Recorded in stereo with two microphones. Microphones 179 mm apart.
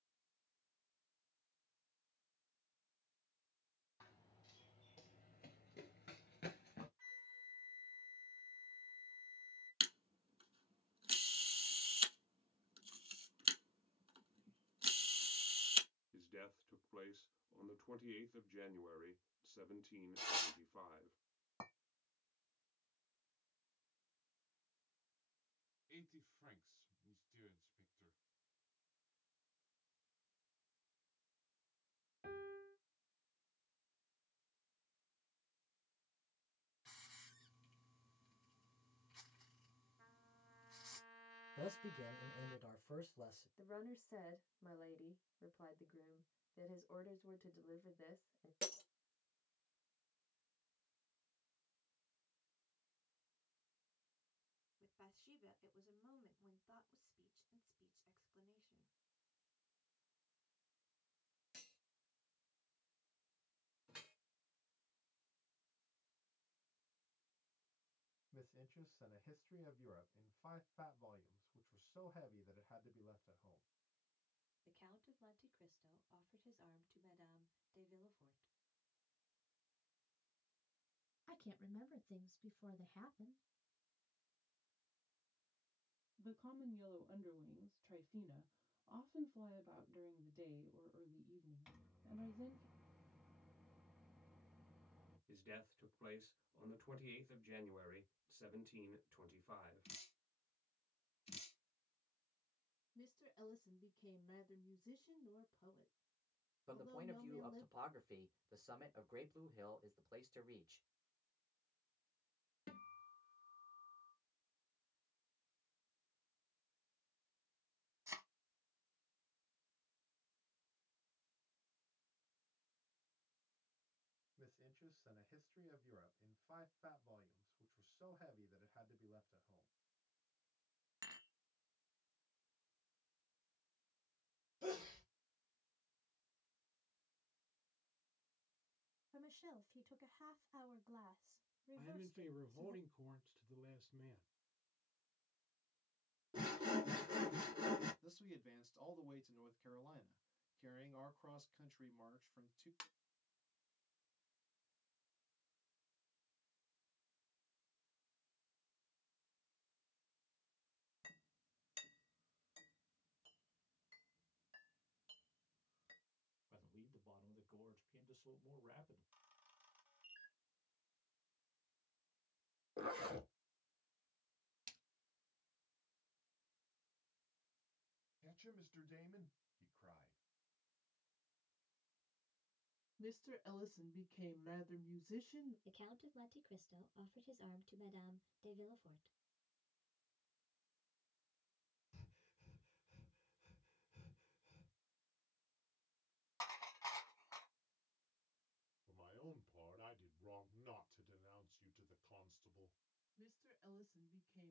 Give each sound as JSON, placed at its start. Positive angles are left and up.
{"t": 4.0, "sound": "running footsteps", "side_deg": 15, "distance_m": 1.1}
{"t": 7.0, "sound": "a flute", "side_deg": -15, "distance_m": 2.5}
{"t": 9.8, "sound": "a camera shutter", "side_deg": -35, "distance_m": 0.7}
{"t": 16.1, "sound": "a man speaking", "side_deg": 0, "distance_m": 2.0}
{"t": 20.2, "sound": "tearing paper", "side_deg": -35, "distance_m": 1.9}
{"t": 21.6, "sound": "a clink", "side_deg": -30, "distance_m": 0.8}
{"t": 25.9, "sound": "a man speaking", "side_deg": -20, "distance_m": 2.5}
{"t": 32.2, "sound": "a piano", "side_deg": -70, "distance_m": 0.6}
{"t": 36.9, "sound": "a hiss", "side_deg": 0, "distance_m": 1.7}
{"t": 40.0, "sound": "a trumpet", "side_deg": 0, "distance_m": 1.1}
{"t": 41.6, "sound": "a man speaking", "side_deg": 15, "distance_m": 1.2}
{"t": 43.6, "sound": "a woman speaking", "side_deg": 15, "distance_m": 1.1}
{"t": 48.6, "sound": "breaking glass", "side_deg": -5, "distance_m": 2.0}
{"t": 54.8, "sound": "a woman speaking", "side_deg": -5, "distance_m": 2.5}
{"t": 61.5, "sound": "cutlery clinking", "side_deg": 0, "distance_m": 2.5}
{"t": 63.9, "sound": "dripping", "side_deg": -5, "distance_m": 2.0}
{"t": 68.3, "sound": "a man speaking", "side_deg": 15, "distance_m": 1.3}
{"t": 74.7, "sound": "a woman speaking", "side_deg": -5, "distance_m": 2.5}
{"t": 81.3, "sound": "a woman speaking", "side_deg": 10, "distance_m": 1.8}
{"t": 86.2, "sound": "a woman speaking", "side_deg": -15, "distance_m": 1.6}
{"t": 91.7, "sound": "a microwave", "side_deg": -5, "distance_m": 0.9}
{"t": 95.3, "sound": "a man speaking", "side_deg": -10, "distance_m": 2.0}
{"t": 99.8, "sound": "dripping", "side_deg": 35, "distance_m": 0.7}
{"t": 103.0, "sound": "a woman speaking", "side_deg": 25, "distance_m": 1.3}
{"t": 106.7, "sound": "a man speaking", "side_deg": -20, "distance_m": 2.0}
{"t": 112.7, "sound": "a guitar", "side_deg": 60, "distance_m": 0.6}
{"t": 118.1, "sound": "a thud", "side_deg": -15, "distance_m": 0.6}
{"t": 124.4, "sound": "a man speaking", "side_deg": -20, "distance_m": 2.5}
{"t": 131.0, "sound": "dishes clattering", "side_deg": -20, "distance_m": 0.7}
{"t": 134.6, "sound": "a sneeze", "side_deg": -25, "distance_m": 2.0}
{"t": 139.1, "sound": "a woman speaking", "side_deg": -15, "distance_m": 1.1}
{"t": 141.8, "sound": "a man speaking", "side_deg": -5, "distance_m": 2.5}
{"t": 146.3, "sound": "sawing", "side_deg": -25, "distance_m": 1.7}
{"t": 148.0, "sound": "a man speaking", "side_deg": 0, "distance_m": 1.1}
{"t": 152.8, "sound": "a ringtone", "side_deg": -5, "distance_m": 1.1}
{"t": 161.0, "sound": "a clink", "side_deg": -35, "distance_m": 1.1}
{"t": 166.5, "sound": "a man speaking", "side_deg": -20, "distance_m": 1.5}
{"t": 169.1, "sound": "a camera shutter", "side_deg": -10, "distance_m": 0.6}
{"t": 172.8, "sound": "a zipper", "side_deg": -30, "distance_m": 1.9}
{"t": 174.7, "sound": "a splash", "side_deg": -50, "distance_m": 0.5}
{"t": 178.2, "sound": "a man speaking", "side_deg": -10, "distance_m": 2.5}
{"t": 183.0, "sound": "a woman speaking", "side_deg": 10, "distance_m": 1.2}
{"t": 185.7, "sound": "a woman speaking", "side_deg": -35, "distance_m": 2.5}
{"t": 191.9, "sound": "breathing", "side_deg": 45, "distance_m": 0.8}
{"t": 196.4, "sound": "dishes clattering", "side_deg": 20, "distance_m": 0.9}
{"t": 198.9, "sound": "a man speaking", "side_deg": -30, "distance_m": 2.0}
{"t": 203.2, "sound": "a woman speaking", "side_deg": -15, "distance_m": 2.5}